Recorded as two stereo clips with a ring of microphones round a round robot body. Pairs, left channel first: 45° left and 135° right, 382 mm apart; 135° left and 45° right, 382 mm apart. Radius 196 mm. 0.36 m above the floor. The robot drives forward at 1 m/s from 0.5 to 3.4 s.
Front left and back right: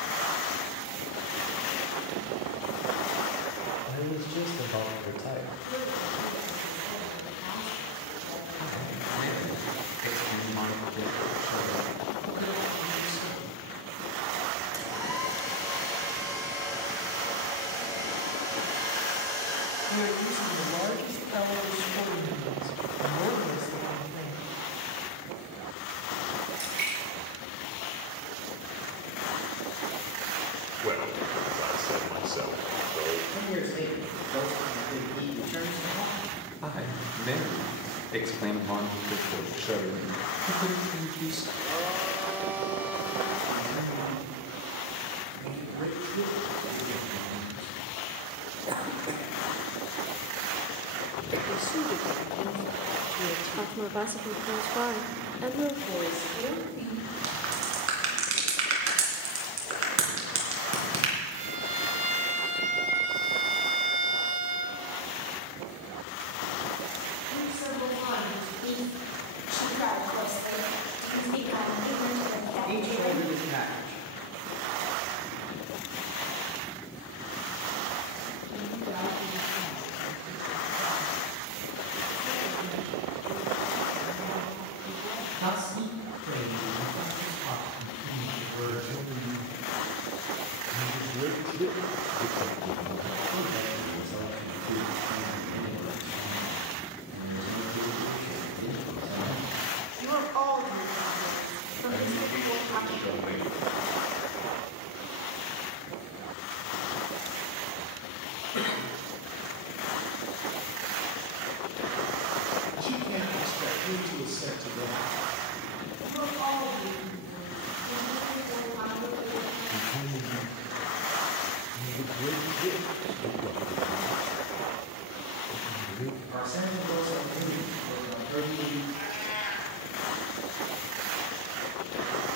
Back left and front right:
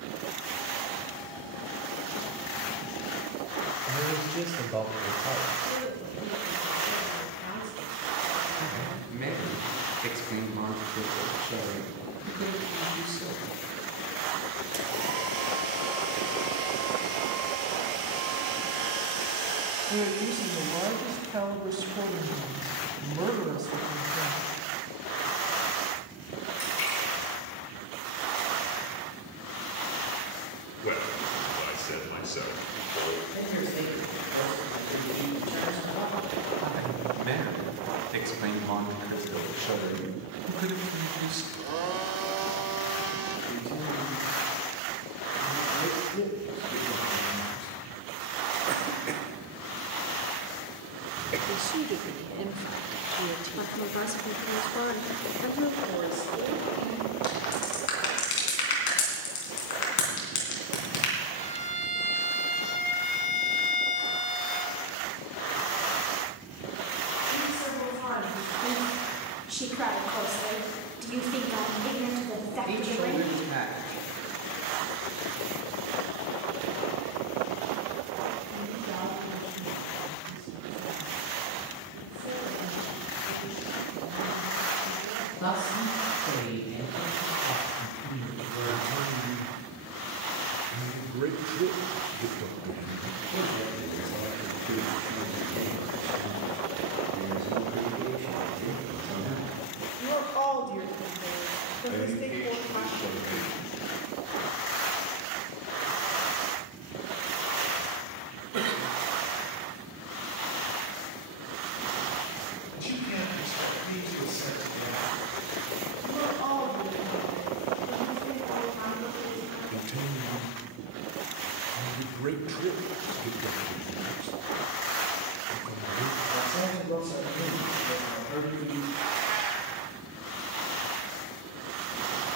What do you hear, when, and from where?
3.9 s a man speaking: 40° left, 1.4 m
5.6 s a woman speaking: 75° left, 4 m
8.6 s a man speaking: 25° left, 3 m
14.7 s a hair dryer: 55° right, 2.5 m
19.9 s a woman speaking: 35° left, 1.9 m
26.6 s a splash: 160° left, 3.5 m
30.8 s a man speaking: 160° left, 1.4 m
33.3 s a man speaking: 130° left, 5.5 m
36.6 s a man speaking: 45° right, 3 m
41.5 s a blender: 50° right, 1.1 m
43.5 s a man speaking: 150° right, 5 m
48.7 s a cough: 75° right, 1.5 m
51.5 s a woman speaking: 15° right, 1.0 m
53.6 s a woman speaking: 145° left, 0.9 m
55.9 s a woman speaking: 35° right, 2.5 m
57.2 s a crack: 170° left, 3 m
61.3 s a violin: straight behind, 1.6 m
67.3 s a woman speaking: 90° left, 3.5 m
68.6 s a woman speaking: 45° left, 5 m
72.7 s a man speaking: 90° right, 3 m
78.5 s a woman speaking: 75° right, 4 m
85.4 s a man speaking: 165° right, 4.5 m
88.7 s a man speaking: 65° right, 1.4 m
93.3 s a man speaking: 105° right, 7 m
100.0 s a woman speaking: 160° right, 1.3 m
101.9 s a man speaking: 65° left, 5.5 m
108.5 s a cough: 5° left, 2 m
112.7 s a man speaking: 145° left, 6 m
116.0 s a woman speaking: 165° right, 4.5 m
119.7 s a man speaking: 25° right, 1.5 m
126.3 s a man speaking: 165° right, 5 m
128.9 s a cat meowing: 25° right, 2.5 m